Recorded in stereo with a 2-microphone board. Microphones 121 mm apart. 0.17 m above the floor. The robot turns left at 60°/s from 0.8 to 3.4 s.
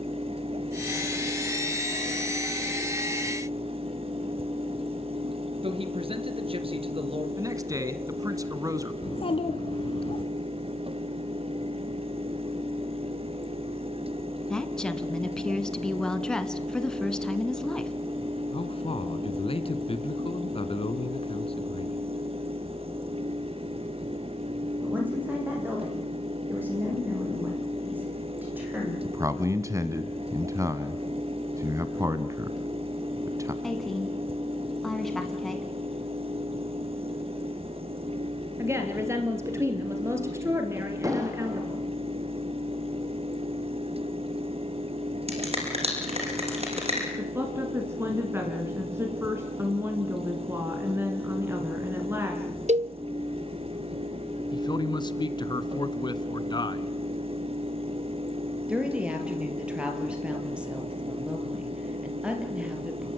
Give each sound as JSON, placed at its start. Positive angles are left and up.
{"t": 5.6, "sound": "a man speaking", "side_deg": -50, "distance_m": 2.5}
{"t": 7.4, "sound": "a man speaking", "side_deg": -25, "distance_m": 1.4}
{"t": 9.0, "sound": "a child speaking", "side_deg": 50, "distance_m": 1.0}
{"t": 14.5, "sound": "a woman speaking", "side_deg": 5, "distance_m": 1.4}
{"t": 18.5, "sound": "a man speaking", "side_deg": 50, "distance_m": 1.6}
{"t": 24.8, "sound": "a woman speaking", "side_deg": -15, "distance_m": 9.0}
{"t": 29.0, "sound": "a man speaking", "side_deg": -25, "distance_m": 1.2}
{"t": 33.6, "sound": "a woman speaking", "side_deg": 0, "distance_m": 1.7}
{"t": 38.6, "sound": "a woman speaking", "side_deg": -20, "distance_m": 3.5}
{"t": 41.0, "sound": "an explosion", "side_deg": -25, "distance_m": 4.5}
{"t": 45.3, "sound": "a finger snap", "side_deg": -55, "distance_m": 7.0}
{"t": 47.2, "sound": "a woman speaking", "side_deg": -20, "distance_m": 2.5}
{"t": 52.7, "sound": "a cowbell", "side_deg": -70, "distance_m": 0.8}
{"t": 54.5, "sound": "a man speaking", "side_deg": 35, "distance_m": 1.4}
{"t": 58.7, "sound": "a woman speaking", "side_deg": -10, "distance_m": 3.5}